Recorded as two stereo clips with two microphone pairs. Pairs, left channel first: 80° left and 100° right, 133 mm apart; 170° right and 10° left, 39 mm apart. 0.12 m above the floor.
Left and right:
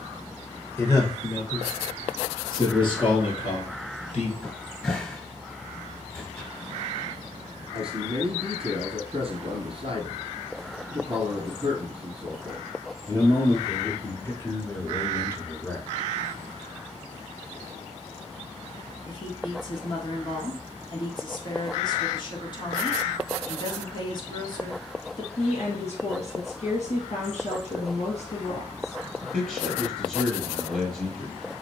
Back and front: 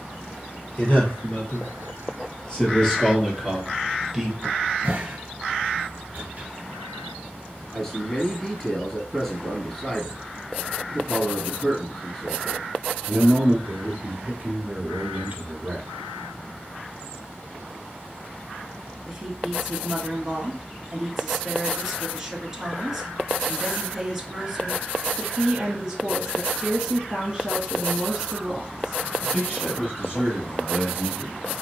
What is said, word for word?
इधर सिर्फ Raskolnikov deep. I see many details at present undecided. The color of the curtains and so forth. In a moment they will be picking their way into the wreck. If he beats his mother-in-law and eats asparagus with the sugar tongs and doesn't pay his grocery, the he and his horse have scarcely found shelter in most of the rocks. The big shepherd deserted him last evening.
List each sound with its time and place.
0.8 s a man speaking: 150° left, 2.5 m; by 4.3 s 100° left, 2.5 m
4.4 s a cupboard door: straight ahead, 2 m
7.7 s a man speaking: 100° right, 1.5 m
13.1 s a man speaking: 25° left, 1.2 m
19.1 s a woman speaking: 85° left, 1.4 m
25.4 s a woman speaking: 90° left, 2 m
29.2 s a man speaking: 165° left, 2.5 m